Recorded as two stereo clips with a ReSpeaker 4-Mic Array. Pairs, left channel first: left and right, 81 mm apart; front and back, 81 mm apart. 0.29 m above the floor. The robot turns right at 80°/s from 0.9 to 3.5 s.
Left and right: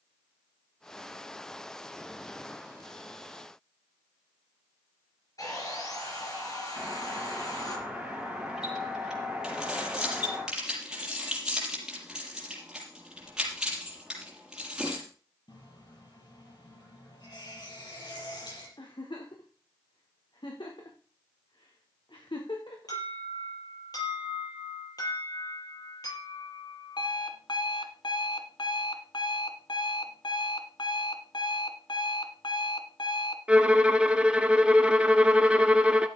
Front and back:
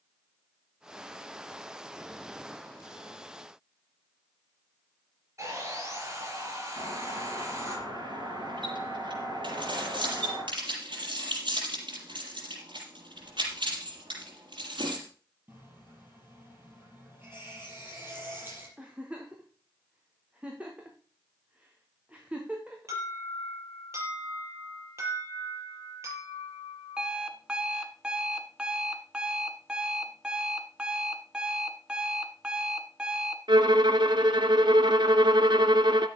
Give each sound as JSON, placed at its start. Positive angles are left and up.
{"t": 5.4, "sound": "sawing", "azimuth_deg": 130, "distance_m": 4.5}
{"t": 6.8, "sound": "a doorbell", "azimuth_deg": -170, "distance_m": 6.0}
{"t": 9.4, "sound": "keys jangling", "azimuth_deg": -170, "distance_m": 6.0}
{"t": 15.5, "sound": "a running tap", "azimuth_deg": 115, "distance_m": 6.0}
{"t": 18.8, "sound": "a giggle", "azimuth_deg": 105, "distance_m": 3.5}
{"t": 22.9, "sound": "an alarm", "azimuth_deg": 130, "distance_m": 7.0}
{"t": 27.0, "sound": "an alarm clock", "azimuth_deg": 100, "distance_m": 1.2}
{"t": 33.5, "sound": "a violin", "azimuth_deg": -165, "distance_m": 0.8}